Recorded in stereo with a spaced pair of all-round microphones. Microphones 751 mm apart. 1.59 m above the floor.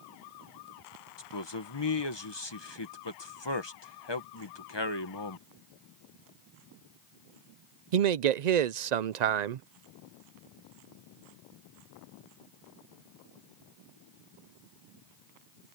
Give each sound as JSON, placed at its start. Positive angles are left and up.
{"t": 1.2, "sound": "a man speaking", "side_deg": 35}
{"t": 7.9, "sound": "a man speaking", "side_deg": -65}